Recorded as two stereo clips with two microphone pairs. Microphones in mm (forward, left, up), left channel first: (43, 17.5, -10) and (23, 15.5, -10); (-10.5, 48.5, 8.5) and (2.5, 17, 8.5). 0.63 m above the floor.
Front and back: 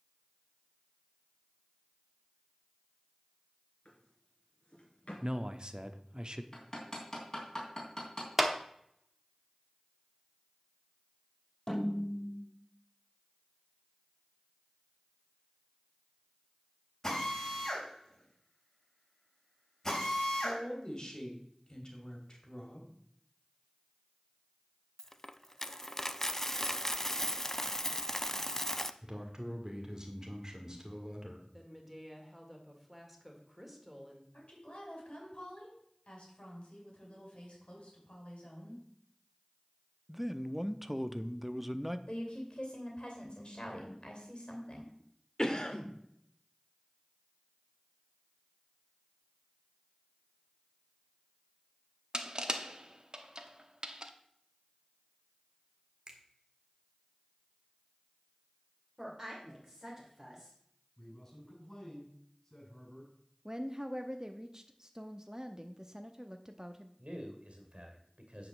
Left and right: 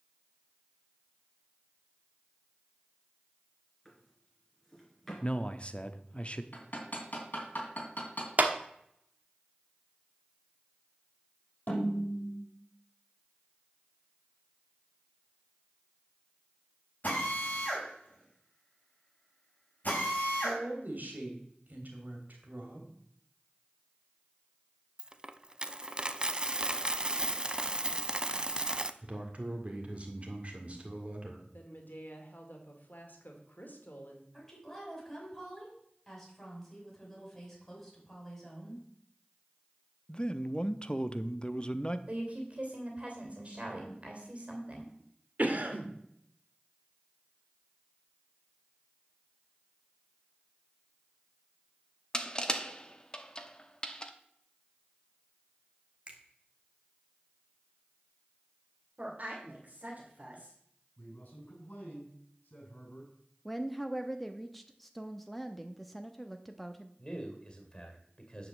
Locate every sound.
3.9 s a drawer: 35° left, 3 m
5.2 s a man speaking: 150° left, 0.8 m
6.5 s hammering: 70° left, 3.5 m
8.4 s a clap: 80° right, 1.1 m
11.7 s a snare drum: 75° left, 6 m
17.0 s a drill: 75° left, 6 m
20.4 s a woman speaking: 40° right, 2.5 m
25.0 s a dropped coin: 30° right, 0.5 m
29.0 s a man speaking: 110° right, 1.9 m
31.5 s a woman speaking: 105° left, 2 m
34.3 s a woman speaking: 30° left, 5 m
40.1 s a man speaking: 105° left, 0.6 m
42.1 s a woman speaking: 20° right, 3 m
45.4 s a cough: 40° right, 1.6 m
52.1 s crushing: 165° left, 0.8 m
56.1 s a finger snap: 120° right, 1.7 m
59.0 s a woman speaking: 100° right, 2.5 m
61.0 s a man speaking: 75° left, 6.5 m
63.5 s a woman speaking: 170° right, 0.7 m
67.0 s a man speaking: 175° left, 2 m